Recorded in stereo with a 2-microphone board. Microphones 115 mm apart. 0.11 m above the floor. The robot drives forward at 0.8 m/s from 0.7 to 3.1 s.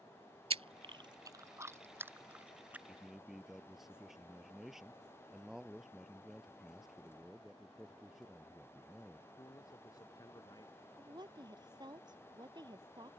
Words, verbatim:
It may be that with sufficient imagination, a novelist might invent a past for the world that would perfectly fit onto what we know. Curious if the September ninth What they had felt, what they had thought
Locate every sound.
0.5 s chewing: 55° right (ahead or behind); by 2.8 s 15° right (ahead or behind)
2.9 s a man speaking: 5° right (ahead or behind)
9.3 s a man speaking: 30° left (ahead or behind)
11.0 s a woman speaking: 40° right (ahead or behind)